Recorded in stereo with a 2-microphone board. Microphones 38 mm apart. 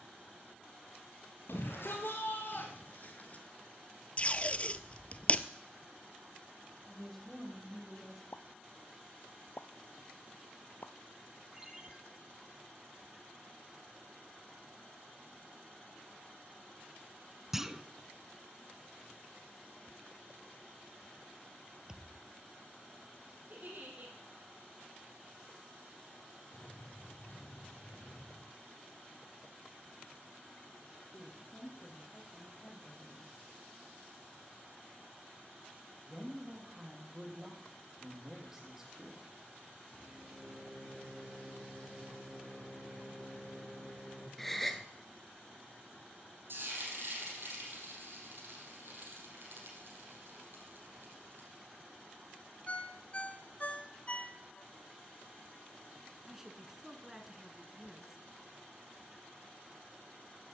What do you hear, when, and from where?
1.5 s a shout: 65° left (ahead or behind), 3.5 m; by 3.5 s 35° left (ahead or behind), 1.9 m
4.2 s tape being pulled: 35° left (ahead or behind), 0.7 m
6.9 s a woman speaking: 5° left (ahead or behind), 4.5 m
8.3 s a pop: 60° left (ahead or behind), 0.6 m
11.5 s a ringtone: 15° right (ahead or behind), 1.6 m
17.5 s a clunk: 10° right (ahead or behind), 0.6 m
21.9 s a thud: 20° right (ahead or behind), 1.5 m
23.5 s a giggle: 50° right (ahead or behind), 5 m
26.5 s an explosion: 60° left (ahead or behind), 3 m
31.1 s a woman speaking: 50° left (ahead or behind), 4 m
36.0 s a woman speaking: 10° right (ahead or behind), 4.5 m
39.9 s a microwave: 15° right (ahead or behind), 7 m
44.4 s a gasp: 5° left (ahead or behind), 1.0 m
46.5 s frying: 70° right (ahead or behind), 5.5 m
52.7 s a ringtone: 35° left (ahead or behind), 0.8 m
56.3 s a woman speaking: 10° right (ahead or behind), 1.4 m